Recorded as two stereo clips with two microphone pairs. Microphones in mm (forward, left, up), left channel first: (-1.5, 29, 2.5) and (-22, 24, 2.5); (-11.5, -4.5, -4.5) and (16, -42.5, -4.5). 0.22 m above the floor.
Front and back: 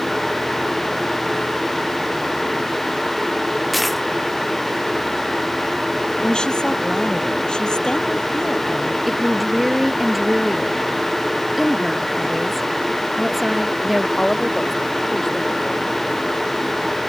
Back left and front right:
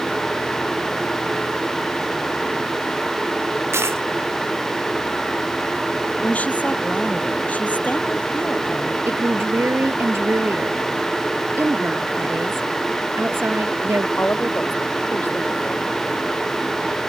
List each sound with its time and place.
3.7 s a dropped coin: 80° right
6.2 s a woman speaking: 65° left
9.1 s a woman speaking: 90° right
14.2 s a woman speaking: 75° left